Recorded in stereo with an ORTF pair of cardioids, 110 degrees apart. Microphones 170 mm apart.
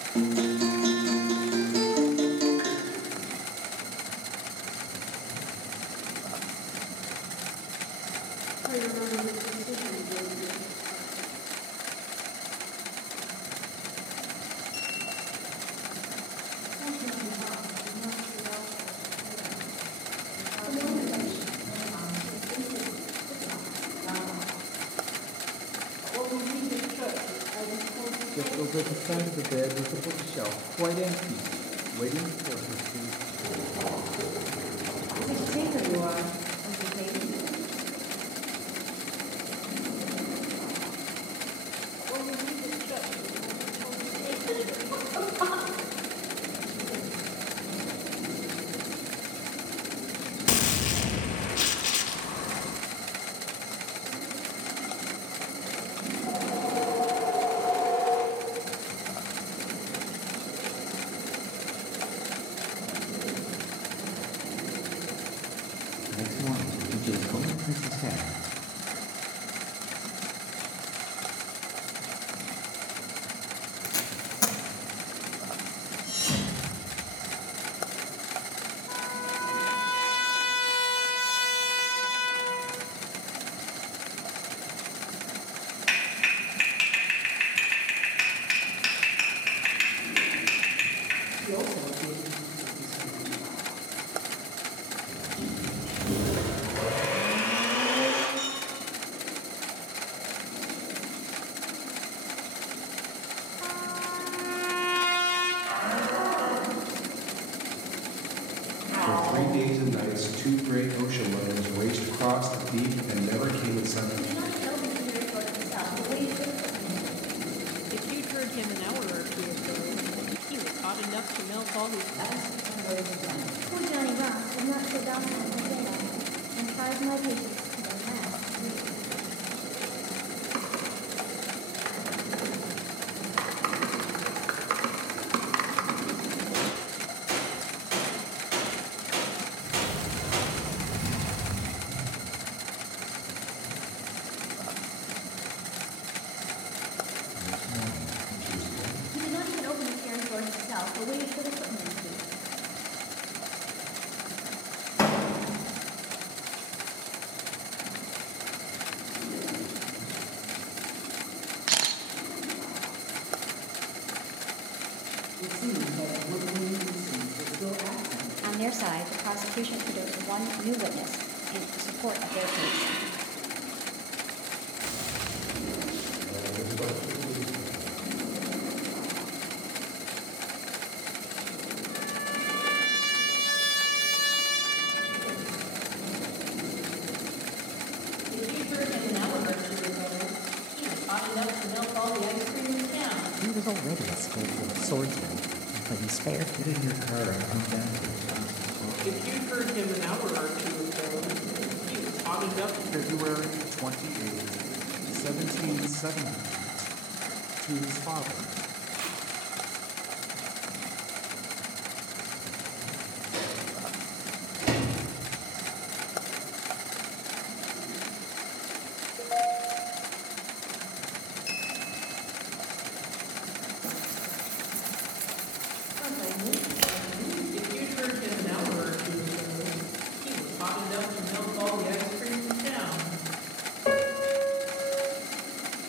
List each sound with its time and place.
0.1 s a guitar: 35° right, 1.3 m
8.7 s a woman speaking: 70° left, 2 m
14.7 s a clink: 65° left, 2 m
16.8 s a woman speaking: 50° right, 3.5 m
20.7 s a woman speaking: 20° left, 3.5 m
26.0 s a woman speaking: straight ahead, 1.9 m
28.4 s a man speaking: straight ahead, 0.8 m
33.3 s boiling: straight ahead, 3.5 m
35.2 s a woman speaking: 15° right, 2 m
42.0 s a woman speaking: 45° left, 1.1 m
44.5 s laughter: 15° right, 4.5 m
50.5 s a gunshot: 50° left, 0.5 m
56.3 s a whoosh: 20° left, 1.5 m
66.1 s a man speaking: 15° left, 0.9 m
73.8 s tape being pulled: 20° left, 0.7 m
76.0 s a thud: 30° left, 4 m
78.9 s a trumpet: 35° left, 1.3 m
85.9 s a clap: straight ahead, 2 m
91.4 s a woman speaking: 50° right, 1.3 m
95.1 s a sliding door: 35° right, 2.5 m
96.7 s a blender: 15° left, 2.5 m
98.4 s a clink: 30° right, 2.5 m
103.6 s a trumpet: 10° left, 1.1 m
105.7 s a shout: 55° right, 3.5 m
109.1 s a man speaking: 45° right, 2 m
114.2 s a woman speaking: 20° left, 3.5 m
117.9 s a woman speaking: 45° left, 0.6 m
122.1 s a man speaking: 25° right, 3 m
123.7 s a woman speaking: 45° right, 1.3 m
130.5 s typing on a keyboard: 65° right, 0.8 m
136.5 s a gunshot: 65° right, 1.7 m
139.6 s a sliding door: 45° right, 4 m
141.9 s a cupboard door: 25° left, 3 m
147.3 s a man speaking: 40° left, 3.5 m
149.1 s a woman speaking: 15° left, 1.7 m
155.0 s a door slam: 20° left, 1.4 m
161.7 s a camera shutter: 55° right, 0.6 m
165.4 s a man speaking: 30° right, 1.9 m
168.4 s a woman speaking: 40° right, 0.7 m
172.2 s dishes clattering: 30° right, 2 m
174.8 s a gunshot: 30° right, 2 m
176.2 s a man speaking: 30° right, 3 m
181.9 s a trumpet: 5° left, 3.5 m
188.3 s a woman speaking: 30° left, 4 m
193.4 s a man speaking: 5° left, 0.5 m
196.6 s a man speaking: 45° left, 0.9 m
199.0 s a woman speaking: 5° right, 2 m
202.9 s a man speaking: 15° right, 0.8 m
209.0 s tape being pulled: 60° right, 1.0 m
213.3 s a microwave: 55° right, 3 m
219.2 s a ringtone: 5° right, 1.5 m
221.5 s a clink: 40° left, 1.5 m
223.8 s tearing paper: 55° right, 0.8 m
226.0 s a woman speaking: 10° right, 3 m
227.5 s a woman speaking: 5° right, 4.5 m
233.8 s a piano: 40° left, 2.5 m